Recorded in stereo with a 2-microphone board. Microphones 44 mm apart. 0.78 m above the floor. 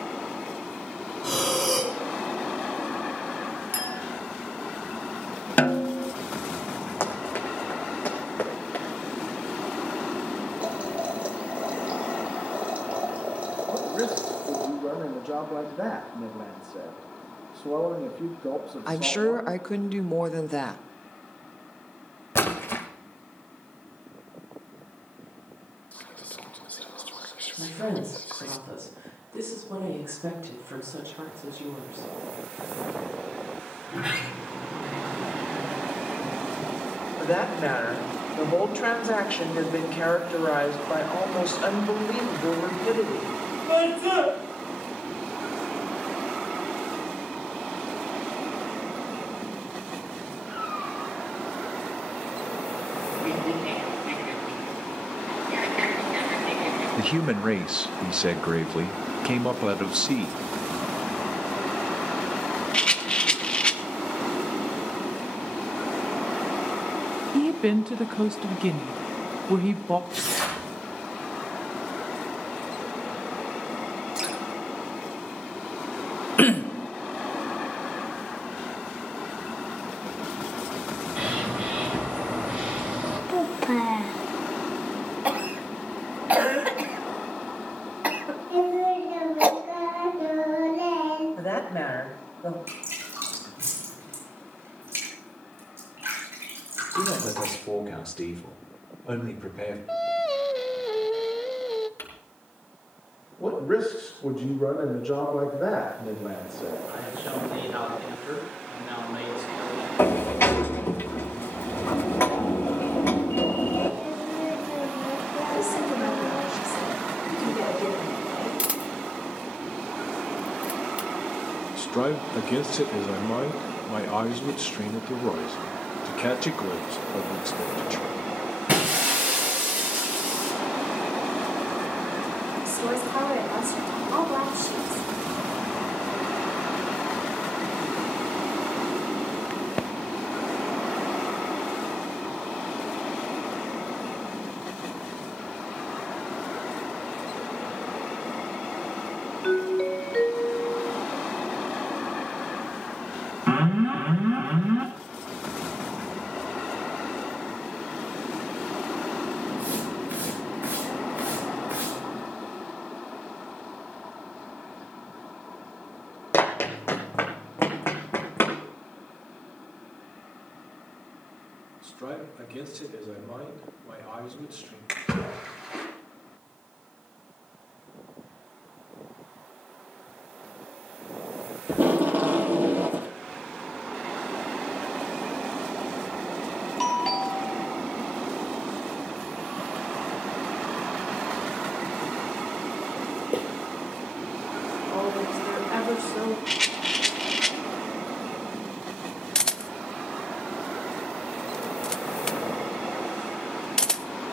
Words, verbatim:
Like that, Ned Land said, swallowing a few gulps of I'm sure water. I couldn't do more than that. My friends, Krathus, this is what I expected from such hearts as yours. For that matter, the whole transaction has been characterized by almost unbelievable rapidity. That's it! The human race, he said gravely, came up out of sea. He had been to the coast of Guinea, where he bought... evil. Only prepare. What risks would you run in a job like that, Ned Land said. I have shown thee how to enter, and now mayest listen to my girl, she said. You can get a different way. Strive against it as I might, my eyes would strain at the horizon to catch a glimpse of the expenditure. Store's power at Buster, all black sheets. Strive against it as I might, my eyes would strain. Oh, is there ever so...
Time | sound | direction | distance
1.2 | breathing | 5° right (ahead or behind) | 4 m
3.7 | a clink | 65° right (ahead or behind) | 4 m
5.6 | a snare drum | 45° left (ahead or behind) | 0.6 m
7.0 | running footsteps | 60° left (ahead or behind) | 3 m
10.6 | boiling | 35° right (ahead or behind) | 1.7 m
13.7 | a man speaking | 15° right (ahead or behind) | 1.2 m
18.9 | a woman speaking | 10° left (ahead or behind) | 0.7 m
22.4 | a splash | 75° left (ahead or behind) | 1.9 m
25.9 | whispering | 35° left (ahead or behind) | 0.8 m
27.6 | a woman speaking | 75° right (ahead or behind) | 9.5 m
33.9 | a sliding door | 25° right (ahead or behind) | 9 m
37.2 | a woman speaking | 30° left (ahead or behind) | 2.5 m
43.7 | a scream | 80° right | 9 m
50.5 | a cat meowing | 30° right (ahead or behind) | 6 m
53.2 | laughter | 35° right (ahead or behind) | 8.5 m
57.0 | a man speaking | 25° right (ahead or behind) | 0.5 m
62.7 | a rattle | 25° left (ahead or behind) | 0.8 m
67.3 | a woman speaking | 25° right (ahead or behind) | 0.6 m
70.1 | tearing paper | 5° right (ahead or behind) | 6 m
74.2 | dripping | 25° right (ahead or behind) | 6.5 m
76.4 | throat clearing | 50° left (ahead or behind) | 0.5 m
81.2 | a bird | 40° right (ahead or behind) | 5 m
83.3 | a child speaking | centre (ahead or behind) | 0.9 m
85.2 | a cough | 40° right (ahead or behind) | 1.2 m
88.5 | singing | 60° right (ahead or behind) | 5.5 m
91.4 | a woman speaking | 75° left (ahead or behind) | 3.5 m
92.7 | dripping | 70° right (ahead or behind) | 6 m
97.0 | a man speaking | centre (ahead or behind) | 3 m
99.9 | singing | 10° left (ahead or behind) | 0.7 m
102.0 | crumpling | 70° left (ahead or behind) | 5 m
103.4 | a man speaking | 10° left (ahead or behind) | 3.5 m
106.9 | a man speaking | 55° right (ahead or behind) | 7.5 m
110.0 | a sliding door | 60° left (ahead or behind) | 1.5 m
114.0 | singing | 15° left (ahead or behind) | 2.5 m
115.5 | a woman speaking | 15° right (ahead or behind) | 9.5 m
118.6 | a camera shutter | 40° right (ahead or behind) | 1.0 m
121.8 | a man speaking | 25° left (ahead or behind) | 0.9 m
128.7 | breaking glass | 50° right (ahead or behind) | 7.5 m
132.6 | a woman speaking | 75° right (ahead or behind) | 3 m
139.5 | a crack | 25° left (ahead or behind) | 0.5 m
149.4 | a doorbell | 25° left (ahead or behind) | 0.8 m
153.5 | an alarm | 45° right (ahead or behind) | 2 m
159.4 | footsteps | 55° right (ahead or behind) | 5 m
166.3 | running footsteps | 60° left (ahead or behind) | 1.9 m
171.8 | a man speaking | 30° right (ahead or behind) | 7.5 m
174.9 | a splash | 15° right (ahead or behind) | 5 m
181.7 | tape being pulled | 50° right (ahead or behind) | 0.9 m
186.8 | a doorbell | 10° left (ahead or behind) | 3 m
193.3 | footsteps | 30° right (ahead or behind) | 1.3 m
194.9 | a woman speaking | 80° right | 2.5 m
196.5 | a rattle | 10° left (ahead or behind) | 1.0 m
199.3 | a camera shutter | 15° left (ahead or behind) | 0.5 m